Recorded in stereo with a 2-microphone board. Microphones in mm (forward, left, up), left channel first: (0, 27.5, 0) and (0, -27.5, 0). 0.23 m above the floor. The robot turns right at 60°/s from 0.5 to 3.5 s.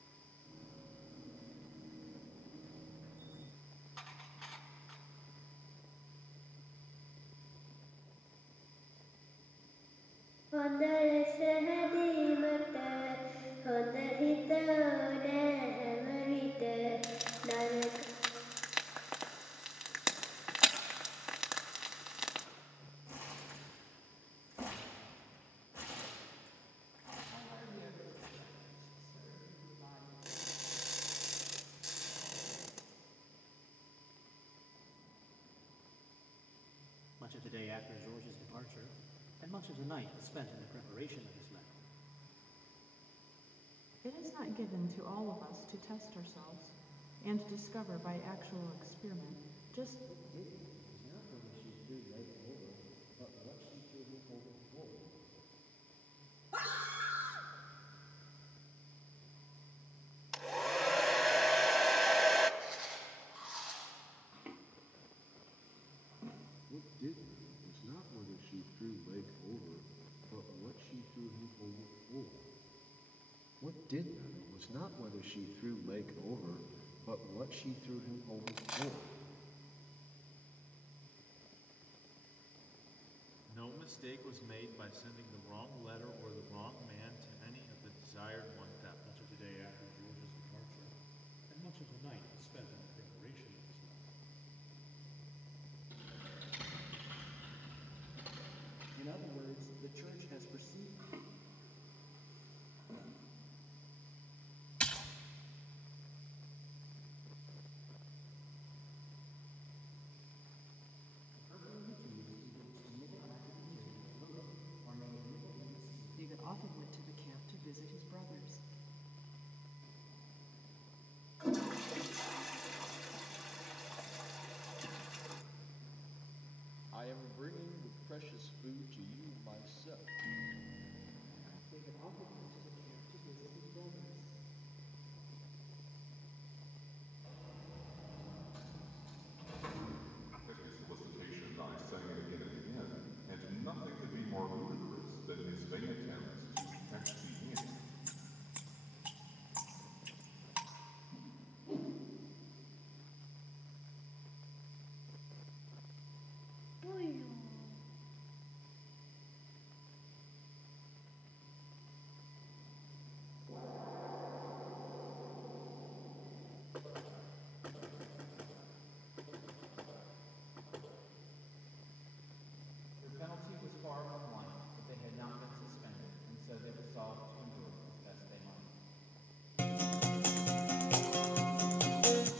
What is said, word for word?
හොඳ ලෙස හැදීමට හොඳ හිත ඕනෑ හැමවිට නරක Much of the day after George's departure, and much of the night was spent in the preparation of his letter. It is not given to all of us to test ourselves and discover by actual experiment just not whether she threw right over, but what she threw him over for. What did it was not whether she threw right over, but what she threw him over for. What did matter was not whether she threw Lake over, but what she threw him over for. No mistake was made by sending the wrong letter or the wrong man to any of the desired one that much of the day after George's departure, and much of the night was spent in the preparation of his letter. In other words, the church has perceived. David often went to the camp to visit his brothers. I am bringing the precious food to you myself. David often went to the camp to visit his brothers. With explicitations I sang it again and again, and nothing could be more ludicrous than his vain attempts to catch me in. Penalty was far from light, but they had not been suspended, and so they resolved to endure as best they might.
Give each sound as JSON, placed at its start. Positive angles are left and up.
{"t": 4.0, "sound": "dishes clattering", "side_deg": 0, "distance_m": 1.6}
{"t": 10.5, "sound": "singing", "side_deg": 5, "distance_m": 4.5}
{"t": 17.0, "sound": "frying", "side_deg": -10, "distance_m": 0.9}
{"t": 23.1, "sound": "crumpling", "side_deg": -55, "distance_m": 7.5}
{"t": 27.3, "sound": "a woman speaking", "side_deg": -75, "distance_m": 6.0}
{"t": 30.2, "sound": "crushing", "side_deg": -10, "distance_m": 1.1}
{"t": 37.2, "sound": "a man speaking", "side_deg": -45, "distance_m": 1.8}
{"t": 44.0, "sound": "a woman speaking", "side_deg": -45, "distance_m": 1.6}
{"t": 50.1, "sound": "a man speaking", "side_deg": -40, "distance_m": 4.0}
{"t": 56.5, "sound": "a scream", "side_deg": -40, "distance_m": 2.0}
{"t": 60.3, "sound": "a hair dryer", "side_deg": 0, "distance_m": 0.8}
{"t": 62.6, "sound": "chewing", "side_deg": -15, "distance_m": 7.0}
{"t": 64.3, "sound": "footsteps", "side_deg": -25, "distance_m": 0.9}
{"t": 66.7, "sound": "a man speaking", "side_deg": -40, "distance_m": 1.8}
{"t": 73.6, "sound": "a man speaking", "side_deg": -30, "distance_m": 1.4}
{"t": 78.5, "sound": "a crack", "side_deg": -15, "distance_m": 1.1}
{"t": 83.5, "sound": "a man speaking", "side_deg": -20, "distance_m": 1.7}
{"t": 89.0, "sound": "a man speaking", "side_deg": 10, "distance_m": 3.5}
{"t": 95.9, "sound": "typing on a keyboard", "side_deg": -40, "distance_m": 8.0}
{"t": 99.0, "sound": "a woman speaking", "side_deg": -60, "distance_m": 3.0}
{"t": 101.0, "sound": "footsteps", "side_deg": -75, "distance_m": 1.0}
{"t": 104.8, "sound": "a splash", "side_deg": 20, "distance_m": 1.4}
{"t": 111.3, "sound": "a man speaking", "side_deg": -65, "distance_m": 7.5}
{"t": 116.2, "sound": "a woman speaking", "side_deg": -35, "distance_m": 1.8}
{"t": 121.4, "sound": "a toilet flushing", "side_deg": -5, "distance_m": 0.7}
{"t": 126.9, "sound": "a man speaking", "side_deg": -5, "distance_m": 1.0}
{"t": 130.1, "sound": "a microwave", "side_deg": -25, "distance_m": 0.8}
{"t": 131.7, "sound": "a woman speaking", "side_deg": -35, "distance_m": 4.5}
{"t": 137.2, "sound": "a sliding door", "side_deg": -15, "distance_m": 8.5}
{"t": 140.5, "sound": "a man speaking", "side_deg": -75, "distance_m": 8.5}
{"t": 146.6, "sound": "dripping", "side_deg": -30, "distance_m": 1.5}
{"t": 151.1, "sound": "a whoosh", "side_deg": 5, "distance_m": 8.5}
{"t": 156.8, "sound": "a child speaking", "side_deg": 20, "distance_m": 0.5}
{"t": 163.5, "sound": "an explosion", "side_deg": -50, "distance_m": 1.4}
{"t": 166.7, "sound": "knocking", "side_deg": -25, "distance_m": 2.5}
{"t": 173.0, "sound": "a woman speaking", "side_deg": -75, "distance_m": 5.0}
{"t": 179.6, "sound": "a guitar", "side_deg": 35, "distance_m": 0.9}